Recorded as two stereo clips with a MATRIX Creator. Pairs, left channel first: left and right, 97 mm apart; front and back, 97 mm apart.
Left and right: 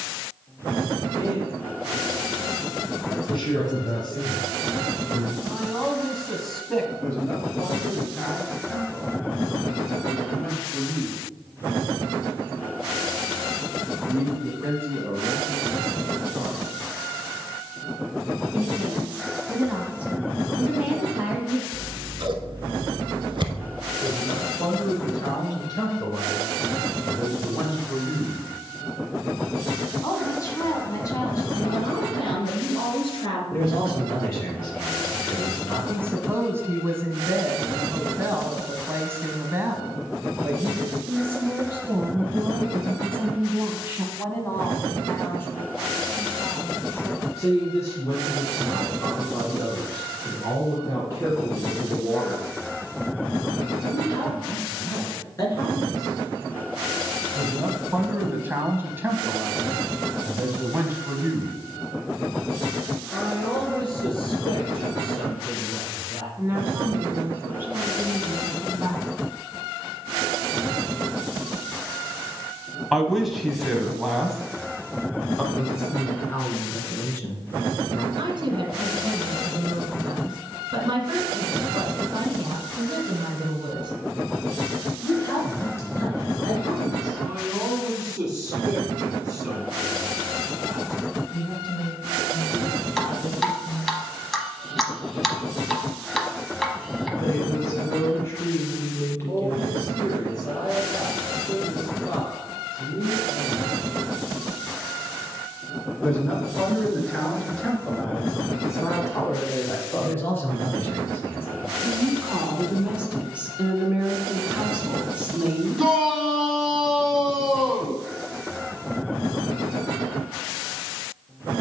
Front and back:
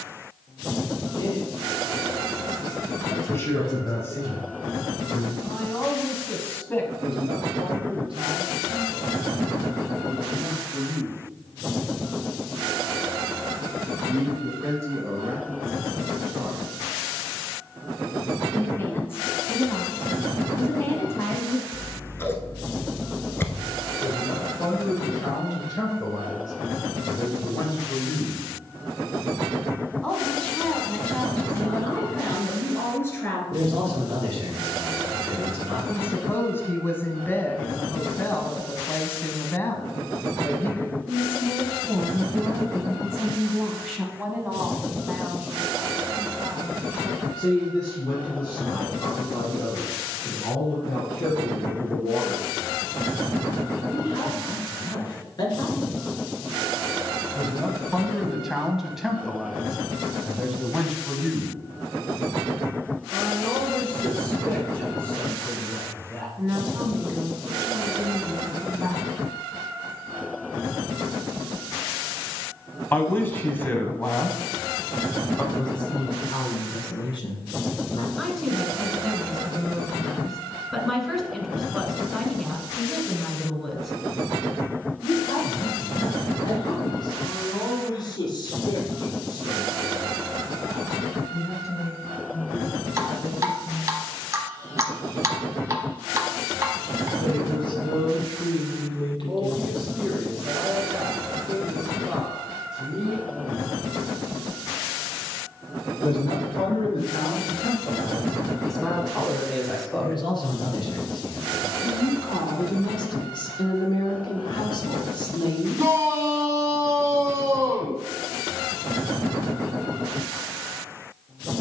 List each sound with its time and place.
1.1 s a man speaking: 40° left, 3.5 m
3.3 s a man speaking: 60° left, 3 m
5.4 s a man speaking: 10° left, 1.0 m
7.0 s a man speaking: 160° left, 2.5 m
14.0 s a man speaking: 140° right, 1.8 m
18.5 s a woman speaking: 30° right, 1.6 m
21.7 s scissors: 65° right, 0.8 m
24.0 s a man speaking: 50° left, 3.5 m
30.0 s a woman speaking: 75° left, 1.8 m
31.6 s a woman speaking: 65° left, 2.5 m
33.5 s a man speaking: 140° left, 2 m
35.9 s a woman speaking: 45° right, 1.1 m
41.1 s a woman speaking: 105° right, 1.1 m
44.1 s a woman speaking: 120° left, 1.5 m
47.4 s a man speaking: 35° left, 2.5 m
53.9 s a man speaking: 40° left, 3.5 m
57.4 s a man speaking: 95° right, 1.0 m
63.1 s a man speaking: 70° left, 2.5 m
66.4 s a woman speaking: 145° right, 2 m
72.9 s a man speaking: straight ahead, 1.0 m
75.5 s a man speaking: 25° left, 2.5 m
78.2 s a woman speaking: 90° right, 1.6 m
85.0 s a man speaking: 30° left, 2.5 m
87.2 s a man speaking: 10° right, 2 m
91.3 s a woman speaking: 60° left, 3 m
93.0 s dripping: 175° left, 1.1 m
97.2 s a woman speaking: 30° left, 3 m
99.3 s a man speaking: 95° left, 2 m
106.0 s a man speaking: 10° left, 3 m
108.6 s a man speaking: 85° left, 1.2 m
110.0 s a man speaking: 25° left, 2.5 m
111.8 s a woman speaking: 15° right, 1.7 m
115.8 s a shout: 175° right, 1.4 m